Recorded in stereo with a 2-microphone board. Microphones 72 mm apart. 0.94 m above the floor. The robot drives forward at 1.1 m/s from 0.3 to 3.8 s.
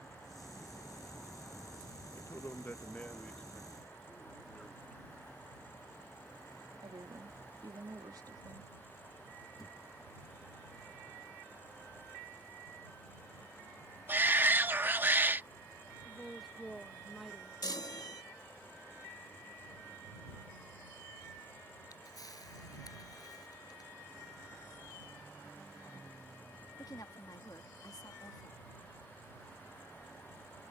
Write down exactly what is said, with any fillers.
I told them that the man we expected. I didn't even notice the thing. Those were mighty. Picking up from my work, I saw Elsa.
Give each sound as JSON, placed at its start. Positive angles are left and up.
{"t": 2.1, "sound": "a man speaking", "side_deg": 45}
{"t": 6.8, "sound": "a woman speaking", "side_deg": -65}
{"t": 9.6, "sound": "a thud", "side_deg": 55}
{"t": 14.1, "sound": "a shout", "side_deg": -30}
{"t": 16.1, "sound": "a woman speaking", "side_deg": 0}
{"t": 17.6, "sound": "a chime", "side_deg": 60}
{"t": 21.9, "sound": "a camera shutter", "side_deg": 60}
{"t": 26.8, "sound": "a woman speaking", "side_deg": 60}